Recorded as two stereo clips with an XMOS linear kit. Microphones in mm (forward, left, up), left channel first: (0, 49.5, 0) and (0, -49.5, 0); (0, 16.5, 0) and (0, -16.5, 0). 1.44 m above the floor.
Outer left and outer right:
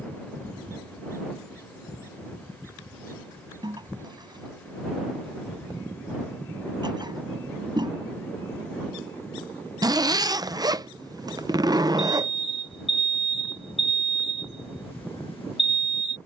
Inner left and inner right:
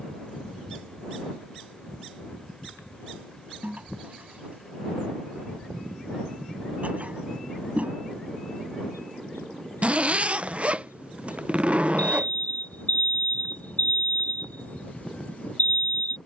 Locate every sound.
3.6 s a toilet flushing: 45° right (ahead or behind)
9.8 s a zipper: 40° right (ahead or behind)
12.0 s an alarm: 65° left (ahead or behind)